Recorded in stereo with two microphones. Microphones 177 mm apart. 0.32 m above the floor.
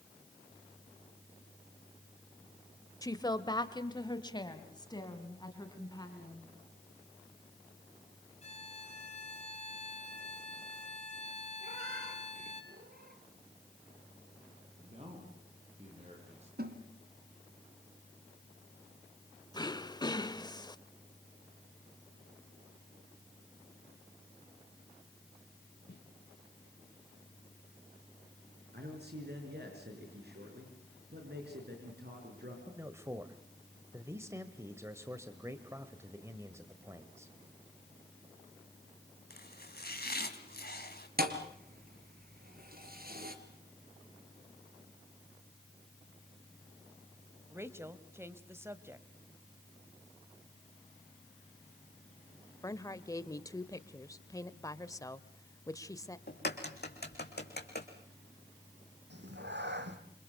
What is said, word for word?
She fell back into her chair, staring at her companion. No, the Americans. I don't see them yet, said Icky shortly. What makes it that you talk of drug? Footnote four. These stampedes are a source of great profit to the Indians of the plains. Rachel changed the subject. Bernhardt gave me two pictures painted by herself, which she sent.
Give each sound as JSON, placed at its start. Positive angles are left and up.
{"t": 3.0, "sound": "a woman speaking", "side_deg": 20, "distance_m": 1.4}
{"t": 8.4, "sound": "a violin", "side_deg": 40, "distance_m": 4.0}
{"t": 11.6, "sound": "a cat meowing", "side_deg": -60, "distance_m": 3.5}
{"t": 14.8, "sound": "a man speaking", "side_deg": -35, "distance_m": 9.0}
{"t": 16.6, "sound": "a snare drum", "side_deg": -60, "distance_m": 2.0}
{"t": 19.5, "sound": "throat clearing", "side_deg": 25, "distance_m": 0.6}
{"t": 25.9, "sound": "footsteps", "side_deg": 70, "distance_m": 3.5}
{"t": 28.7, "sound": "a man speaking", "side_deg": -70, "distance_m": 5.5}
{"t": 32.7, "sound": "a man speaking", "side_deg": -15, "distance_m": 1.5}
{"t": 39.3, "sound": "chopping", "side_deg": 65, "distance_m": 2.5}
{"t": 41.2, "sound": "a thud", "side_deg": -60, "distance_m": 3.0}
{"t": 47.5, "sound": "a woman speaking", "side_deg": -15, "distance_m": 1.5}
{"t": 52.6, "sound": "a woman speaking", "side_deg": 20, "distance_m": 1.1}
{"t": 56.3, "sound": "a crack", "side_deg": 65, "distance_m": 4.0}
{"t": 59.1, "sound": "a cat meowing", "side_deg": -80, "distance_m": 2.5}